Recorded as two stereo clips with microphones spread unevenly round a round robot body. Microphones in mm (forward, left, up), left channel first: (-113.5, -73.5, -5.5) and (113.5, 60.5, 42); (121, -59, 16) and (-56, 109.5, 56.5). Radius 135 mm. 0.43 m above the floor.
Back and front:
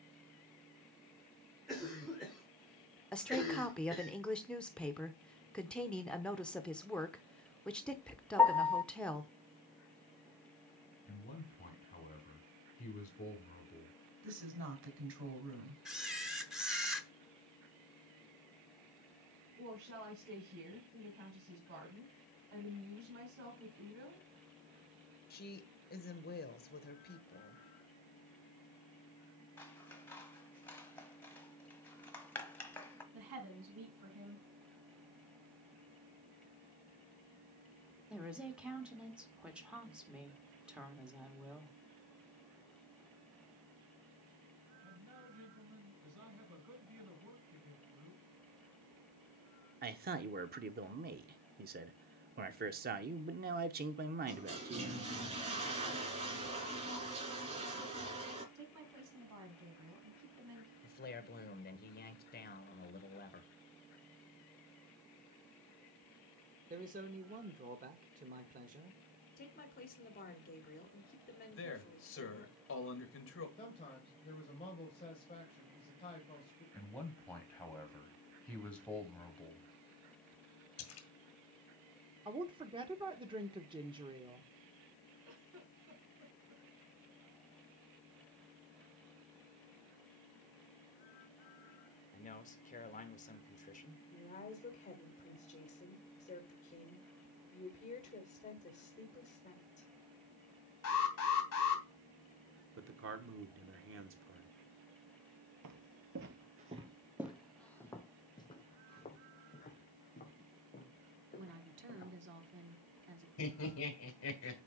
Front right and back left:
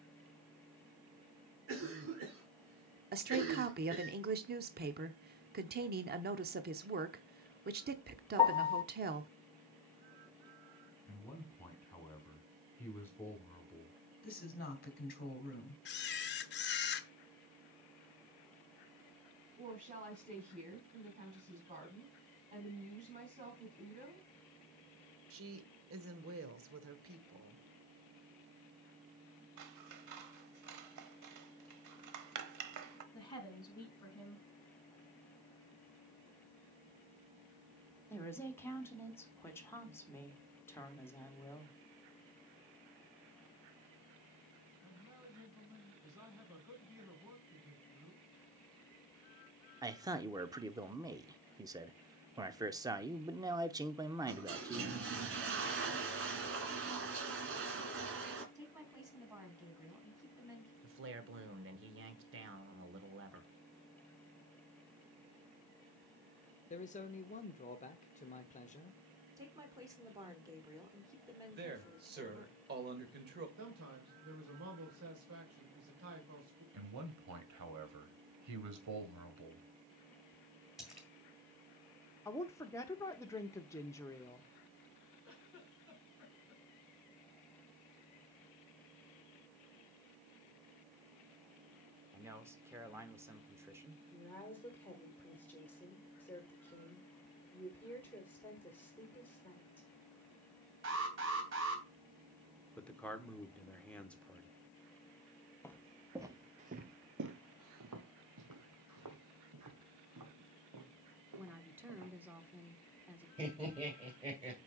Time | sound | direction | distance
1.7 | a cough | 130° left | 1.9 m
3.1 | a woman speaking | 150° left | 0.8 m
8.4 | a piano | 85° right | 0.7 m
11.1 | a man speaking | 110° right | 1.8 m
14.2 | a woman speaking | 5° left | 3.5 m
15.8 | a camera shutter | 65° right | 1.0 m
19.6 | a woman speaking | 75° left | 4 m
25.3 | a woman speaking | 170° left | 1.3 m
29.6 | scissors | 130° left | 1.1 m
33.1 | a woman speaking | 30° left | 4.5 m
38.1 | a woman speaking | 75° right | 1.3 m
44.8 | a man speaking | 60° left | 5 m
49.8 | a man speaking | 55° left | 0.8 m
54.3 | a toilet flushing | 100° left | 2 m
58.5 | a woman speaking | 55° left | 3.5 m
60.8 | a man speaking | 175° left | 1.3 m
66.7 | a man speaking | 25° right | 0.9 m
69.4 | a woman speaking | 140° right | 1.8 m
71.5 | a man speaking | 170° right | 1.8 m
73.6 | a man speaking | 155° left | 2.5 m
76.7 | a man speaking | 130° left | 2.0 m
80.8 | a splash | 130° right | 1.9 m
82.2 | a woman speaking | 40° right | 0.7 m
85.2 | a giggle | 50° left | 4.5 m
92.1 | a man speaking | 135° right | 1.1 m
94.1 | a woman speaking | 110° right | 1.5 m
100.8 | an alarm | 175° right | 3 m
102.8 | a man speaking | 25° left | 1.0 m
105.6 | footsteps | 40° left | 0.8 m
111.4 | a woman speaking | 45° left | 1.3 m
113.4 | laughter | 150° right | 2.5 m